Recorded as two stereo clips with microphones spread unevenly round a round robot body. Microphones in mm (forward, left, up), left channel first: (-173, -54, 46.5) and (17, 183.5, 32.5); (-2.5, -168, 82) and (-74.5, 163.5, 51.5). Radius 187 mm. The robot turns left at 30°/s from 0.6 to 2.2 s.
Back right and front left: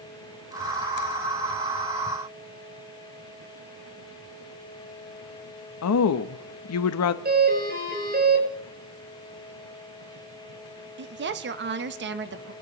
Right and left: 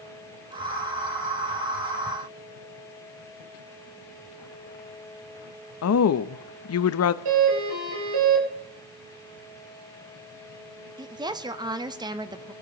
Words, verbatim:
Oh, you would rather... Yes, Your Honor, stammered the...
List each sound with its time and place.
5.8 s a woman speaking: 115° right, 0.8 m
7.2 s a doorbell: 110° left, 6.5 m
11.0 s a woman speaking: 40° left, 0.8 m